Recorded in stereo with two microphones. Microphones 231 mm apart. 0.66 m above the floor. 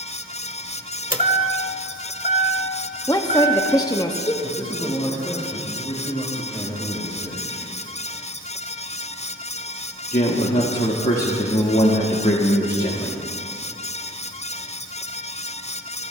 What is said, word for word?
What sort of a Christian is he? This is a wise question, which we must have Janet was not the sort of person to whom one had to break news gently.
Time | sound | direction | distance
1.1 | a chime | 35° left (ahead or behind) | 1.0 m
3.1 | a woman speaking | 15° left (ahead or behind) | 0.8 m
4.4 | a man speaking | 20° left (ahead or behind) | 2.5 m
10.1 | a man speaking | 40° left (ahead or behind) | 1.3 m